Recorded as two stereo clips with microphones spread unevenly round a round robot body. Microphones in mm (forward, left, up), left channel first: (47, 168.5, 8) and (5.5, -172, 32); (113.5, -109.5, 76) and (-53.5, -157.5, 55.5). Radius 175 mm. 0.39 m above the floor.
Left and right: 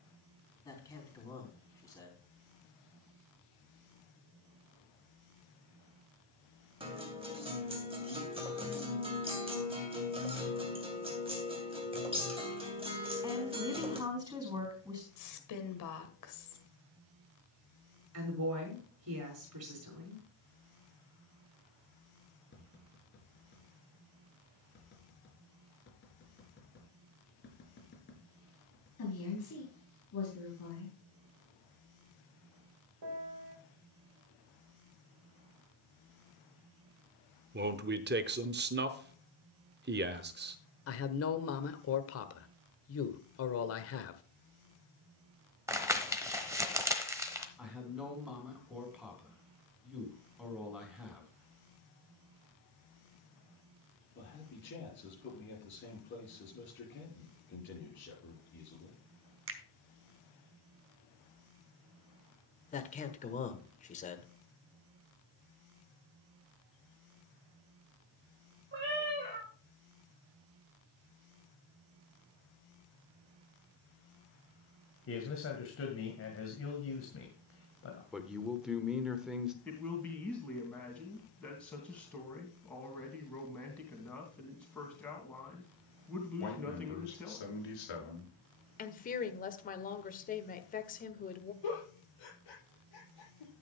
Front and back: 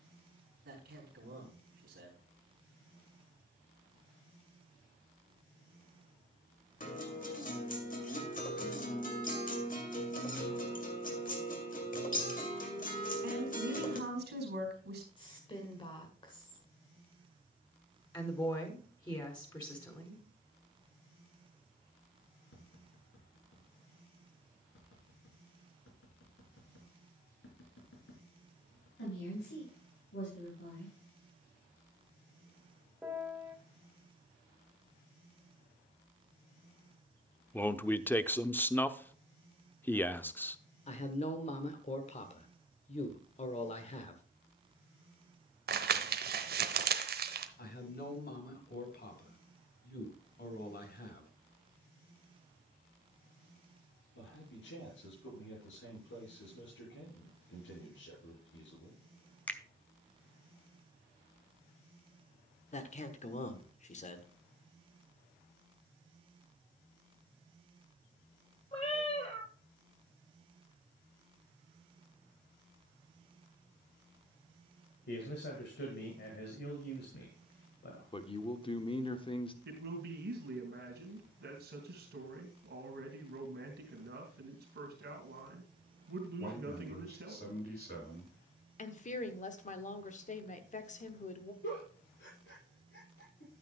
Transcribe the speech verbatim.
That can't go on, she said. And leaving Hans to his work, we Spinbox. And the boy? He asked persistently. Come here and see, was the reply. Won't we take some snuff? He asks. I have no mama or papa. You are all I have. I have no mama or papa. You are all I have. The happy chance has put me at the same place as Mister Kenton, continued Shepard easily. That can't go on, she said. He has misunderstood me and has ill-used me. But, but you will do meaner things. It will be easily imagined that such a story, already romantic enough in its first outline, would lose nothing of its seventy-seven. And fearing lest my longer stay might vex him who had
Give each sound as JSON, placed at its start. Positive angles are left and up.
{"t": 0.7, "sound": "a man speaking", "azimuth_deg": 165, "distance_m": 3.0}
{"t": 6.8, "sound": "a guitar", "azimuth_deg": -20, "distance_m": 2.5}
{"t": 13.2, "sound": "a woman speaking", "azimuth_deg": -175, "distance_m": 4.0}
{"t": 15.2, "sound": "a woman speaking", "azimuth_deg": 80, "distance_m": 1.6}
{"t": 18.1, "sound": "a woman speaking", "azimuth_deg": -50, "distance_m": 5.0}
{"t": 22.5, "sound": "tapping", "azimuth_deg": 25, "distance_m": 4.0}
{"t": 29.0, "sound": "a woman speaking", "azimuth_deg": 35, "distance_m": 3.5}
{"t": 33.0, "sound": "a piano", "azimuth_deg": -85, "distance_m": 1.9}
{"t": 37.5, "sound": "a man speaking", "azimuth_deg": -65, "distance_m": 0.8}
{"t": 40.9, "sound": "a man speaking", "azimuth_deg": 65, "distance_m": 1.2}
{"t": 45.7, "sound": "crumpling", "azimuth_deg": 180, "distance_m": 0.9}
{"t": 47.6, "sound": "a man speaking", "azimuth_deg": -10, "distance_m": 4.0}
{"t": 54.1, "sound": "a man speaking", "azimuth_deg": 25, "distance_m": 6.0}
{"t": 59.5, "sound": "a finger snap", "azimuth_deg": -70, "distance_m": 1.2}
{"t": 62.7, "sound": "a man speaking", "azimuth_deg": 35, "distance_m": 1.2}
{"t": 68.7, "sound": "a cat meowing", "azimuth_deg": -40, "distance_m": 5.5}
{"t": 75.1, "sound": "a man speaking", "azimuth_deg": 40, "distance_m": 1.9}
{"t": 78.1, "sound": "a man speaking", "azimuth_deg": 0, "distance_m": 1.2}
{"t": 79.7, "sound": "a man speaking", "azimuth_deg": 170, "distance_m": 2.5}
{"t": 86.4, "sound": "a man speaking", "azimuth_deg": 80, "distance_m": 6.0}
{"t": 88.8, "sound": "a woman speaking", "azimuth_deg": 40, "distance_m": 1.1}
{"t": 91.6, "sound": "a giggle", "azimuth_deg": 65, "distance_m": 6.5}